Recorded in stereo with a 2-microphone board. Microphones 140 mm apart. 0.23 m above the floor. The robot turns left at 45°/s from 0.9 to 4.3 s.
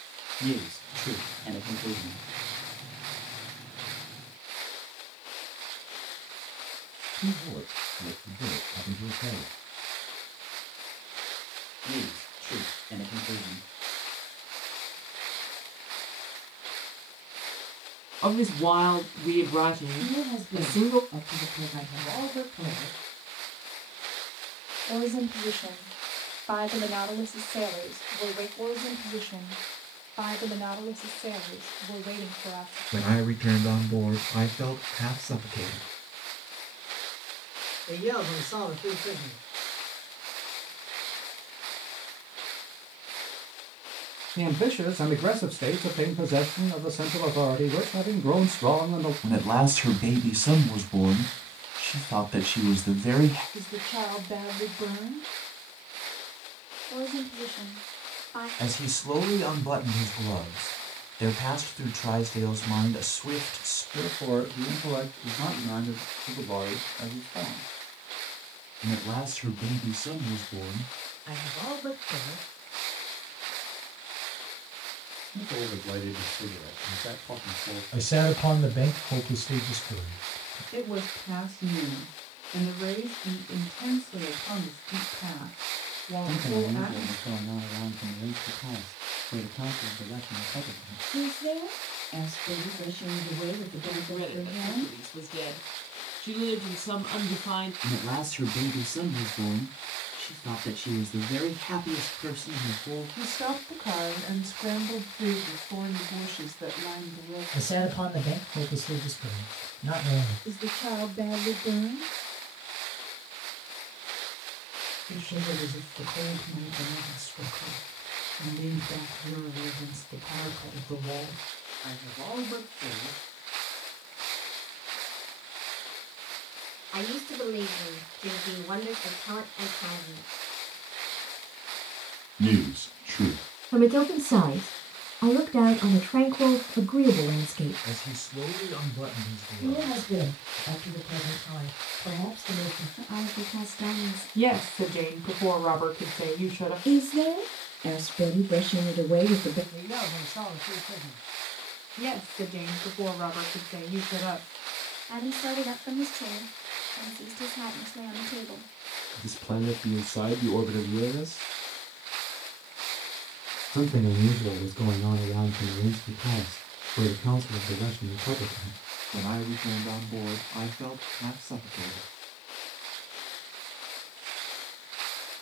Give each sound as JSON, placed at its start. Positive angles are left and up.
{"t": 0.4, "sound": "a man speaking", "side_deg": 5, "distance_m": 1.3}
{"t": 7.2, "sound": "a man speaking", "side_deg": 35, "distance_m": 3.0}
{"t": 11.8, "sound": "a man speaking", "side_deg": 0, "distance_m": 3.0}
{"t": 18.2, "sound": "a woman speaking", "side_deg": 45, "distance_m": 1.5}
{"t": 20.0, "sound": "a woman speaking", "side_deg": -60, "distance_m": 2.5}
{"t": 21.7, "sound": "a man speaking", "side_deg": -15, "distance_m": 1.4}
{"t": 24.9, "sound": "a woman speaking", "side_deg": -20, "distance_m": 1.1}
{"t": 28.6, "sound": "a woman speaking", "side_deg": -30, "distance_m": 1.5}
{"t": 32.9, "sound": "a man speaking", "side_deg": 0, "distance_m": 3.5}
{"t": 37.9, "sound": "a man speaking", "side_deg": 20, "distance_m": 3.0}
{"t": 44.4, "sound": "a man speaking", "side_deg": -35, "distance_m": 1.3}
{"t": 49.2, "sound": "a man speaking", "side_deg": -15, "distance_m": 1.2}
{"t": 53.5, "sound": "a woman speaking", "side_deg": -40, "distance_m": 1.3}
{"t": 56.9, "sound": "a woman speaking", "side_deg": 20, "distance_m": 2.0}
{"t": 58.6, "sound": "a man speaking", "side_deg": 20, "distance_m": 1.4}
{"t": 63.9, "sound": "a man speaking", "side_deg": -5, "distance_m": 1.2}
{"t": 68.8, "sound": "a man speaking", "side_deg": -10, "distance_m": 2.0}
{"t": 71.3, "sound": "a man speaking", "side_deg": 15, "distance_m": 3.0}
{"t": 75.2, "sound": "a man speaking", "side_deg": -30, "distance_m": 1.6}
{"t": 77.9, "sound": "a man speaking", "side_deg": 30, "distance_m": 1.0}
{"t": 80.7, "sound": "a woman speaking", "side_deg": 20, "distance_m": 1.9}
{"t": 86.2, "sound": "a man speaking", "side_deg": 0, "distance_m": 1.0}
{"t": 91.1, "sound": "a woman speaking", "side_deg": -35, "distance_m": 2.0}
{"t": 93.9, "sound": "a woman speaking", "side_deg": 40, "distance_m": 1.3}
{"t": 97.8, "sound": "a man speaking", "side_deg": 0, "distance_m": 3.5}
{"t": 103.2, "sound": "a woman speaking", "side_deg": -25, "distance_m": 1.5}
{"t": 107.5, "sound": "a man speaking", "side_deg": 30, "distance_m": 3.0}
{"t": 110.5, "sound": "a woman speaking", "side_deg": 10, "distance_m": 3.0}
{"t": 115.1, "sound": "a woman speaking", "side_deg": -25, "distance_m": 2.5}
{"t": 121.8, "sound": "a man speaking", "side_deg": 10, "distance_m": 2.5}
{"t": 126.9, "sound": "a woman speaking", "side_deg": -25, "distance_m": 2.0}
{"t": 132.4, "sound": "a man speaking", "side_deg": -15, "distance_m": 1.9}
{"t": 133.7, "sound": "a woman speaking", "side_deg": 0, "distance_m": 1.3}
{"t": 137.8, "sound": "a man speaking", "side_deg": 5, "distance_m": 3.5}
{"t": 139.6, "sound": "a woman speaking", "side_deg": 10, "distance_m": 3.5}
{"t": 143.0, "sound": "a woman speaking", "side_deg": 35, "distance_m": 2.5}
{"t": 144.3, "sound": "a woman speaking", "side_deg": 35, "distance_m": 1.7}
{"t": 146.8, "sound": "a woman speaking", "side_deg": 45, "distance_m": 2.5}
{"t": 149.7, "sound": "a man speaking", "side_deg": 25, "distance_m": 1.3}
{"t": 152.0, "sound": "a woman speaking", "side_deg": 20, "distance_m": 2.5}
{"t": 155.1, "sound": "a woman speaking", "side_deg": -20, "distance_m": 1.4}
{"t": 159.1, "sound": "a man speaking", "side_deg": 20, "distance_m": 1.1}
{"t": 163.7, "sound": "a man speaking", "side_deg": 30, "distance_m": 1.6}
{"t": 169.1, "sound": "a man speaking", "side_deg": -35, "distance_m": 1.7}